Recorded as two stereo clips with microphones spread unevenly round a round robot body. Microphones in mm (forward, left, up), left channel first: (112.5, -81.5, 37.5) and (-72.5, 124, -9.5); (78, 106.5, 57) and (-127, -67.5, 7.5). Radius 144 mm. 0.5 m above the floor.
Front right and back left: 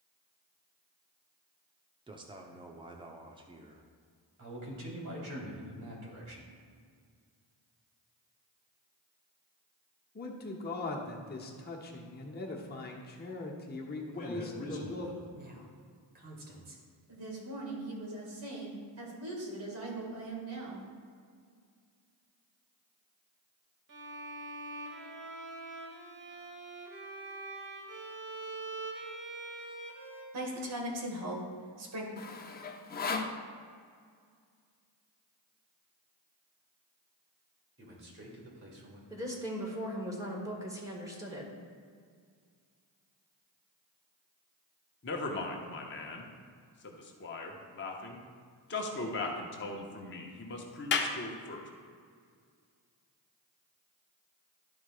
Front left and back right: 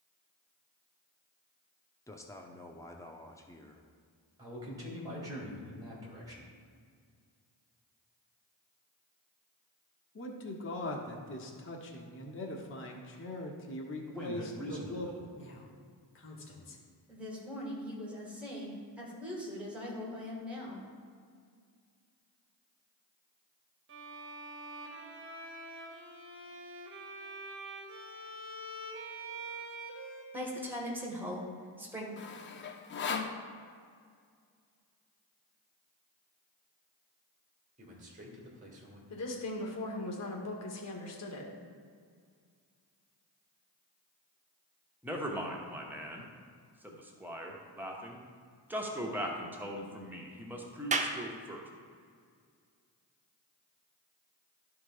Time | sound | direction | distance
2.1 | a man speaking | 130° left | 0.7 m
4.4 | a man speaking | 150° left | 3.5 m
10.2 | a man speaking | 5° left | 1.2 m
14.1 | a man speaking | 70° right | 1.3 m
15.4 | a woman speaking | 85° left | 2.0 m
17.1 | a woman speaking | 140° left | 2 m
23.9 | a violin | straight behind | 1.2 m
30.3 | a woman speaking | 145° left | 1.9 m
32.2 | sawing | 5° left | 0.6 m
37.8 | a man speaking | 170° left | 2 m
39.1 | a woman speaking | 65° left | 1.7 m
45.0 | a man speaking | 80° right | 0.9 m
50.9 | a clap | 95° right | 0.6 m